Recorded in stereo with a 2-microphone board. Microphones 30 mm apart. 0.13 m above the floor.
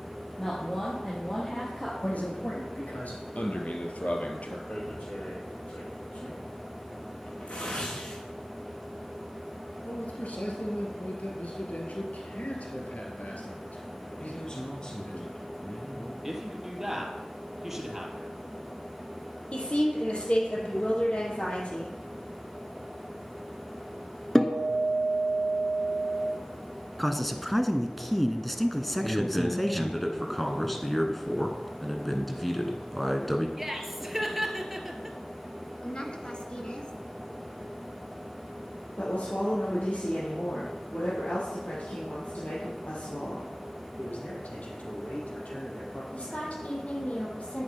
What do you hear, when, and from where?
0.4 s a woman speaking: 15° left (ahead or behind), 3.5 m
2.0 s a man speaking: 70° left (ahead or behind), 7 m
3.4 s a man speaking: 60° left (ahead or behind), 2.5 m
4.7 s tearing paper: 55° left (ahead or behind), 5 m
9.8 s a man speaking: 55° left (ahead or behind), 2.5 m
14.2 s a man speaking: 35° left (ahead or behind), 2.5 m
16.2 s a man speaking: 5° right (ahead or behind), 3.5 m
19.5 s a woman speaking: 45° left (ahead or behind), 4 m
24.4 s a guitar: 10° left (ahead or behind), 1.5 m
27.0 s a man speaking: 5° left (ahead or behind), 1.1 m
29.0 s a man speaking: 5° left (ahead or behind), 1.6 m
33.6 s laughter: centre (ahead or behind), 2 m
35.8 s a woman speaking: 35° left (ahead or behind), 1.9 m
39.0 s a woman speaking: 60° left (ahead or behind), 4.5 m
44.0 s a man speaking: 60° left (ahead or behind), 5 m
46.1 s a woman speaking: 45° left (ahead or behind), 4.5 m